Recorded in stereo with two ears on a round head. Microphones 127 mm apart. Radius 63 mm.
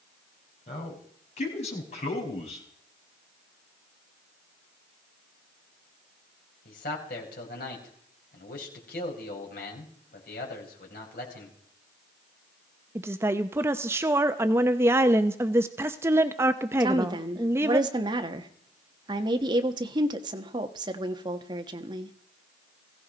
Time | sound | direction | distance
0.7 | a man speaking | 50° left (ahead or behind) | 6 m
6.7 | a man speaking | 70° left (ahead or behind) | 4.5 m
12.9 | a woman speaking | 20° right (ahead or behind) | 0.7 m
16.8 | a woman speaking | 30° right (ahead or behind) | 1.4 m